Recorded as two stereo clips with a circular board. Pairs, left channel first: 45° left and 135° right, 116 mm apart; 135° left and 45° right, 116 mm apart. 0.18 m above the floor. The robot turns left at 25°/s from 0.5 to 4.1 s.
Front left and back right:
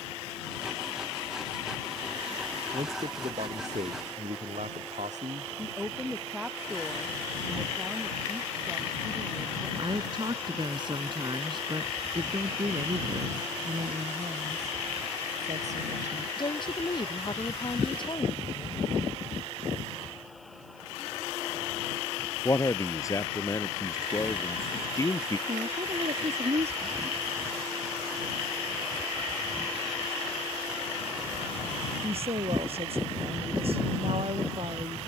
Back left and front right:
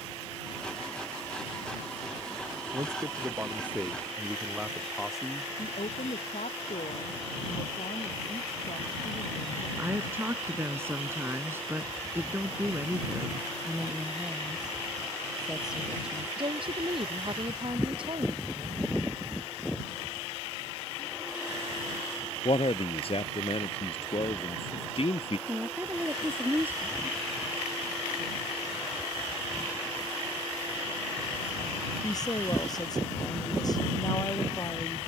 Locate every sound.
2.7 s a man speaking: 100° right; by 5.5 s 135° right
5.6 s a woman speaking: 140° left
9.8 s a woman speaking: 110° right
13.6 s a woman speaking: 130° right
16.4 s a woman speaking: 5° right
22.4 s a man speaking: 105° left
25.5 s a woman speaking: 115° right
32.0 s a woman speaking: 170° right